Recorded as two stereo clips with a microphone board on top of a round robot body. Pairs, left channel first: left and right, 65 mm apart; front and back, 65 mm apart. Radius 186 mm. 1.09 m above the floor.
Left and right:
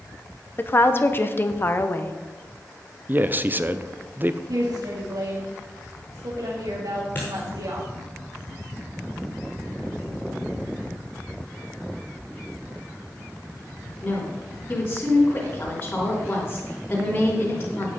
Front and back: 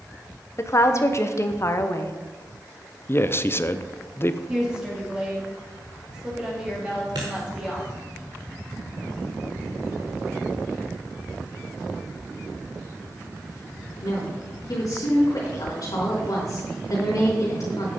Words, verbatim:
The clouds were drifting far away. Yes, he said. They. Here's a sturdy blade. Slip it under your belt and let's be off. No, he would soon quit Kellynch all at once. The maid didn't mind.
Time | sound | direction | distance
0.6 | a woman speaking | 40° left | 1.1 m
3.1 | a man speaking | 40° right | 0.8 m
4.5 | a woman speaking | 100° right | 2.5 m
7.2 | a dropped coin | 155° left | 0.9 m
14.0 | a woman speaking | 25° left | 3 m